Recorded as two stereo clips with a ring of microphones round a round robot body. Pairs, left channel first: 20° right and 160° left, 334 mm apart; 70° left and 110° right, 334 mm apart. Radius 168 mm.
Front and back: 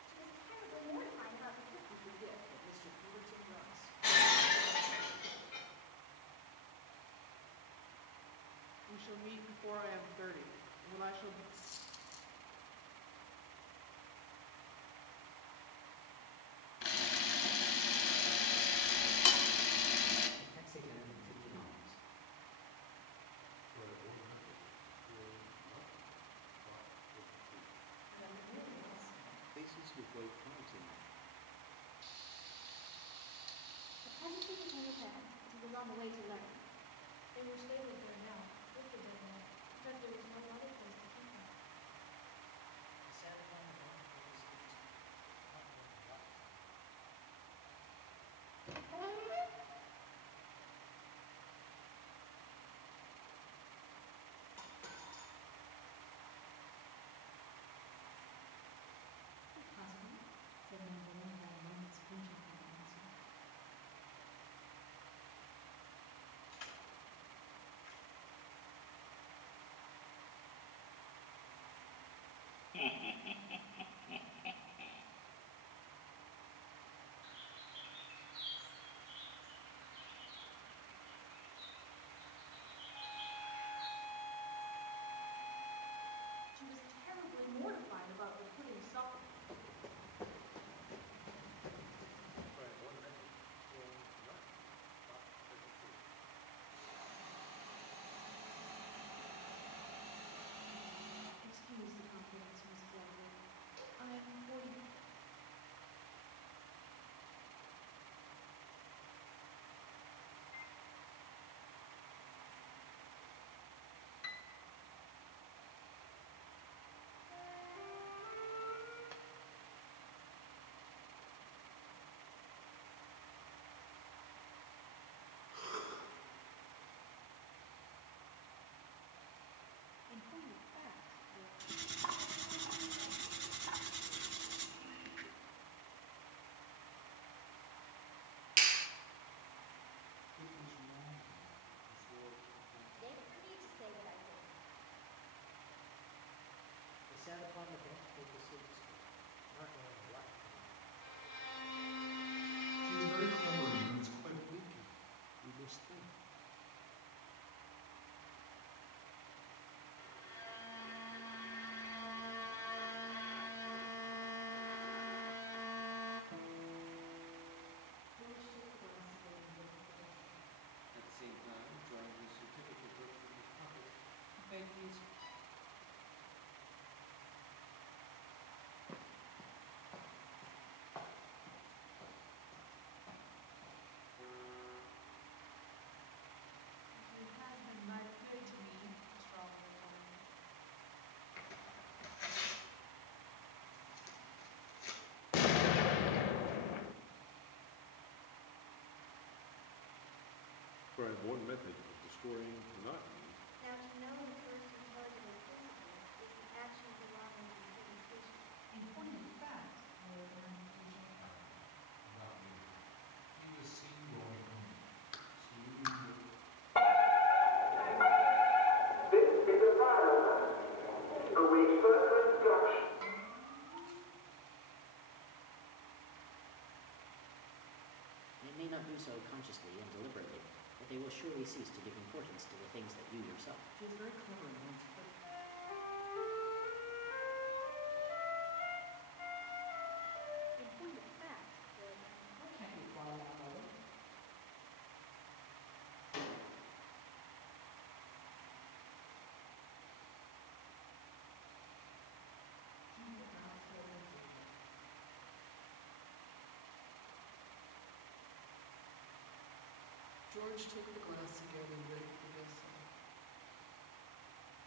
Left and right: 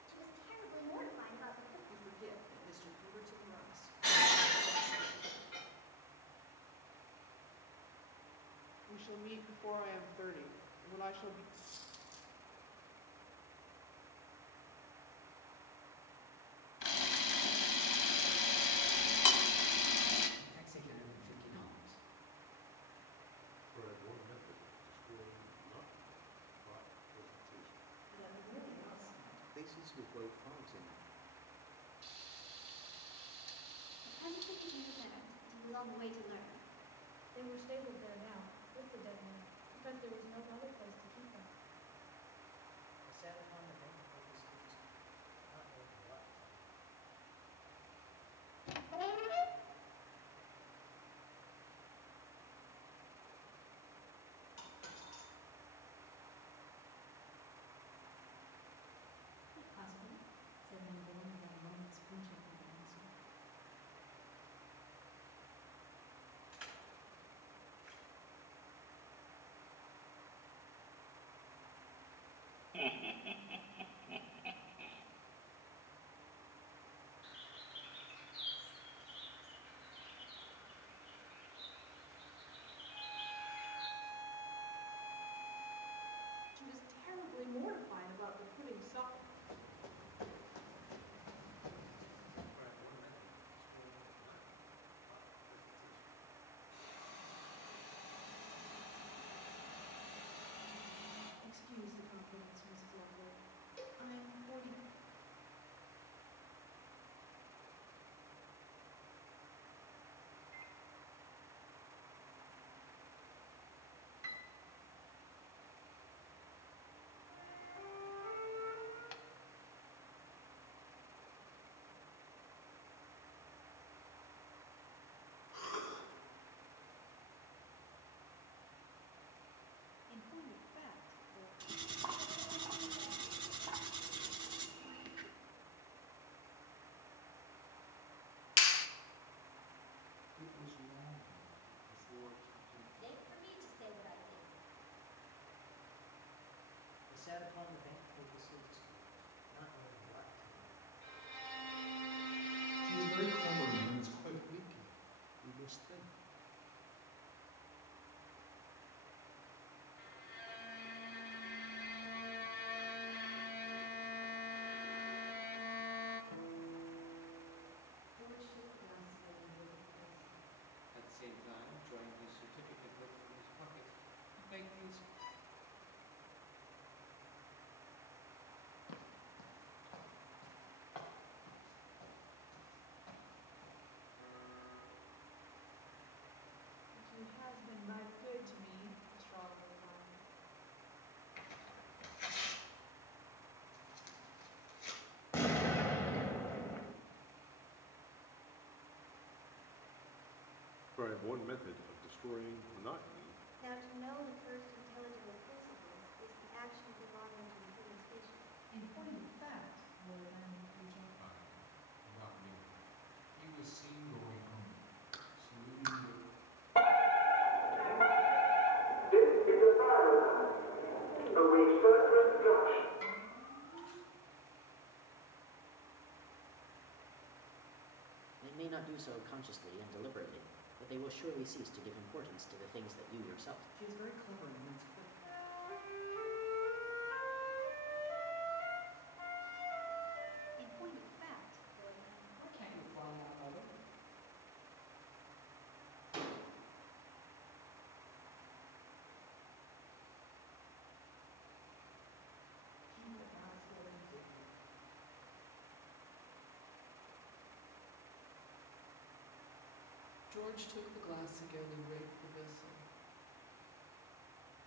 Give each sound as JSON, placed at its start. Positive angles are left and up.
{"t": 0.1, "sound": "a woman speaking", "azimuth_deg": 35, "distance_m": 3.0}
{"t": 1.9, "sound": "a man speaking", "azimuth_deg": 160, "distance_m": 1.4}
{"t": 4.0, "sound": "breaking glass", "azimuth_deg": 15, "distance_m": 3.5}
{"t": 8.9, "sound": "a woman speaking", "azimuth_deg": 125, "distance_m": 0.9}
{"t": 11.5, "sound": "a dropped coin", "azimuth_deg": -10, "distance_m": 1.1}
{"t": 16.8, "sound": "a camera shutter", "azimuth_deg": 30, "distance_m": 1.1}
{"t": 20.4, "sound": "a man speaking", "azimuth_deg": 55, "distance_m": 2.5}
{"t": 23.7, "sound": "a man speaking", "azimuth_deg": -150, "distance_m": 1.1}
{"t": 28.1, "sound": "a woman speaking", "azimuth_deg": 0, "distance_m": 5.0}
{"t": 29.6, "sound": "a man speaking", "azimuth_deg": 180, "distance_m": 0.8}
{"t": 32.0, "sound": "frying", "azimuth_deg": 180, "distance_m": 1.1}
{"t": 34.0, "sound": "a woman speaking", "azimuth_deg": 85, "distance_m": 1.5}
{"t": 37.4, "sound": "a woman speaking", "azimuth_deg": -30, "distance_m": 2.0}
{"t": 43.0, "sound": "a man speaking", "azimuth_deg": -30, "distance_m": 1.8}
{"t": 48.7, "sound": "a squeak", "azimuth_deg": 75, "distance_m": 0.5}
{"t": 54.6, "sound": "a dropped coin", "azimuth_deg": 60, "distance_m": 4.5}
{"t": 59.5, "sound": "a woman speaking", "azimuth_deg": 105, "distance_m": 3.0}
{"t": 66.5, "sound": "crushing", "azimuth_deg": -25, "distance_m": 4.5}
{"t": 72.7, "sound": "laughter", "azimuth_deg": -35, "distance_m": 0.8}
{"t": 77.2, "sound": "a bird", "azimuth_deg": 105, "distance_m": 4.0}
{"t": 82.9, "sound": "a violin", "azimuth_deg": 65, "distance_m": 3.0}
{"t": 86.6, "sound": "a woman speaking", "azimuth_deg": -170, "distance_m": 1.2}
{"t": 89.1, "sound": "running footsteps", "azimuth_deg": 75, "distance_m": 1.9}
{"t": 92.6, "sound": "a man speaking", "azimuth_deg": 65, "distance_m": 1.8}
{"t": 96.7, "sound": "a hiss", "azimuth_deg": 85, "distance_m": 2.5}
{"t": 101.4, "sound": "a woman speaking", "azimuth_deg": 120, "distance_m": 1.7}
{"t": 103.8, "sound": "a cowbell", "azimuth_deg": 155, "distance_m": 1.1}
{"t": 110.5, "sound": "a microwave", "azimuth_deg": -80, "distance_m": 1.1}
{"t": 114.2, "sound": "a piano", "azimuth_deg": -35, "distance_m": 1.2}
{"t": 117.3, "sound": "a flute", "azimuth_deg": 55, "distance_m": 5.0}
{"t": 119.1, "sound": "tapping", "azimuth_deg": 75, "distance_m": 0.7}
{"t": 125.5, "sound": "a cough", "azimuth_deg": 85, "distance_m": 4.5}
{"t": 130.1, "sound": "a woman speaking", "azimuth_deg": 115, "distance_m": 0.7}
{"t": 131.6, "sound": "cutlery clinking", "azimuth_deg": 180, "distance_m": 0.6}
{"t": 138.6, "sound": "a clap", "azimuth_deg": 100, "distance_m": 0.6}
{"t": 140.4, "sound": "a man speaking", "azimuth_deg": 165, "distance_m": 1.8}
{"t": 142.9, "sound": "a woman speaking", "azimuth_deg": 105, "distance_m": 1.8}
{"t": 147.1, "sound": "a man speaking", "azimuth_deg": 55, "distance_m": 1.1}
{"t": 151.0, "sound": "a violin", "azimuth_deg": 15, "distance_m": 5.0}
{"t": 152.8, "sound": "a man speaking", "azimuth_deg": 130, "distance_m": 2.5}
{"t": 154.5, "sound": "a man speaking", "azimuth_deg": -155, "distance_m": 0.8}
{"t": 160.0, "sound": "a violin", "azimuth_deg": 50, "distance_m": 0.8}
{"t": 166.3, "sound": "a guitar", "azimuth_deg": 115, "distance_m": 1.3}
{"t": 168.2, "sound": "a woman speaking", "azimuth_deg": 95, "distance_m": 3.0}
{"t": 170.9, "sound": "a man speaking", "azimuth_deg": 95, "distance_m": 2.5}
{"t": 175.2, "sound": "a violin", "azimuth_deg": 45, "distance_m": 0.7}
{"t": 178.9, "sound": "footsteps", "azimuth_deg": 75, "distance_m": 1.0}
{"t": 184.2, "sound": "typing on a keyboard", "azimuth_deg": 65, "distance_m": 3.0}
{"t": 186.9, "sound": "a woman speaking", "azimuth_deg": 145, "distance_m": 1.4}
{"t": 191.4, "sound": "tearing paper", "azimuth_deg": 30, "distance_m": 1.7}
{"t": 195.3, "sound": "an explosion", "azimuth_deg": -15, "distance_m": 0.5}
{"t": 201.0, "sound": "a man speaking", "azimuth_deg": -10, "distance_m": 0.7}
{"t": 203.6, "sound": "a woman speaking", "azimuth_deg": 170, "distance_m": 1.4}
{"t": 208.7, "sound": "a woman speaking", "azimuth_deg": 145, "distance_m": 3.0}
{"t": 211.2, "sound": "a man speaking", "azimuth_deg": 5, "distance_m": 4.0}
{"t": 215.1, "sound": "a clap", "azimuth_deg": -50, "distance_m": 1.2}
{"t": 216.8, "sound": "a fire alarm", "azimuth_deg": 25, "distance_m": 1.9}
{"t": 223.0, "sound": "a bell", "azimuth_deg": 125, "distance_m": 2.5}
{"t": 228.4, "sound": "a man speaking", "azimuth_deg": -170, "distance_m": 0.7}
{"t": 233.8, "sound": "a man speaking", "azimuth_deg": 85, "distance_m": 1.4}
{"t": 235.2, "sound": "a flute", "azimuth_deg": -10, "distance_m": 2.5}
{"t": 240.6, "sound": "a woman speaking", "azimuth_deg": -120, "distance_m": 0.9}
{"t": 242.4, "sound": "a man speaking", "azimuth_deg": 70, "distance_m": 3.0}
{"t": 246.1, "sound": "a door slam", "azimuth_deg": -40, "distance_m": 1.9}
{"t": 252.9, "sound": "a woman speaking", "azimuth_deg": 25, "distance_m": 3.0}
{"t": 260.3, "sound": "a woman speaking", "azimuth_deg": 130, "distance_m": 1.8}